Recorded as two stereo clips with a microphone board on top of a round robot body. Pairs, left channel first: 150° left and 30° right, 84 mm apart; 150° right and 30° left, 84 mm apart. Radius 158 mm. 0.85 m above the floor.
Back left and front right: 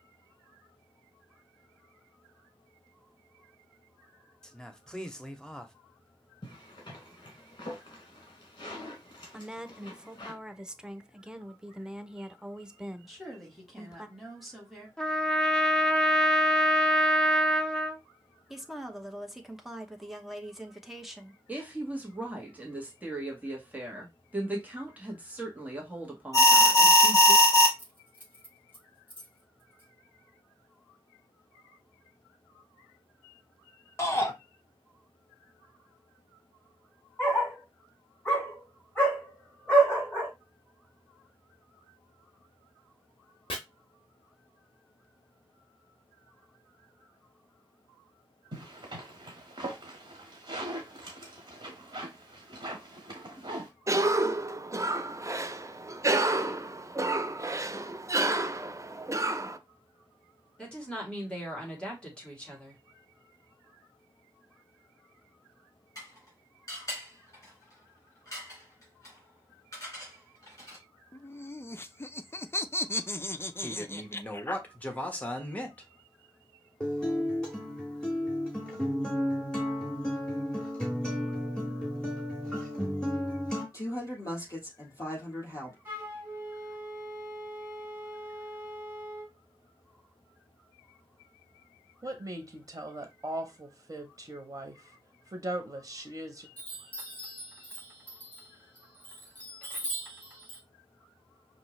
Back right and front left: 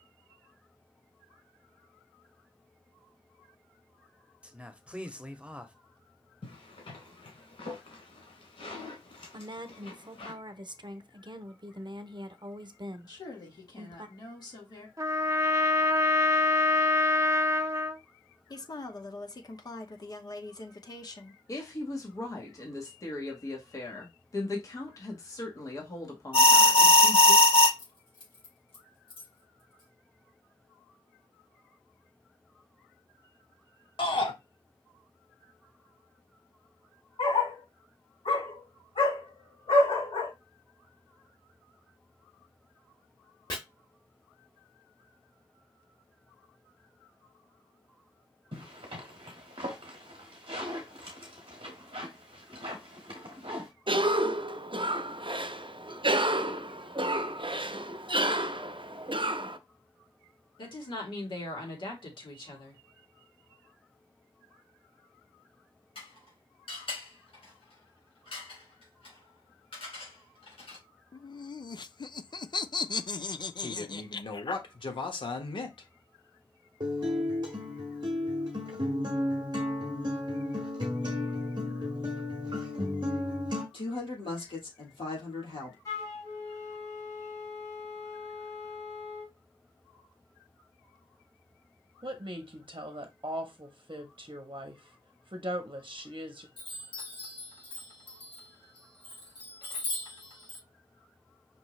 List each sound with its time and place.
4.4 s a man speaking: 80° left, 1.0 m
6.4 s a zipper: 170° right, 1.3 m
9.3 s a woman speaking: 50° left, 0.7 m
13.1 s a woman speaking: 120° right, 2 m
15.0 s a trumpet: 70° left, 0.7 m
18.5 s a woman speaking: 115° right, 1.1 m
21.5 s a woman speaking: 100° right, 1.4 m
26.3 s an alarm: 155° right, 3.5 m
27.8 s keys jangling: 140° right, 3.5 m
34.0 s a shout: 150° right, 1.6 m
37.2 s a dog barking: 130° right, 3 m
43.5 s chopping: 165° left, 0.6 m
48.5 s a zipper: straight ahead, 0.8 m
53.9 s a cough: 25° left, 0.7 m
60.6 s a woman speaking: 130° right, 2 m
66.0 s dishes clattering: 155° right, 2.5 m
71.1 s laughter: 155° right, 0.6 m
73.6 s a man speaking: 135° right, 1.3 m
76.8 s a guitar: 70° left, 0.6 m
83.7 s a woman speaking: 155° right, 3.5 m
85.8 s a flute: 95° right, 1.4 m
92.0 s a woman speaking: 10° left, 0.8 m
96.6 s a chime: 140° right, 2.5 m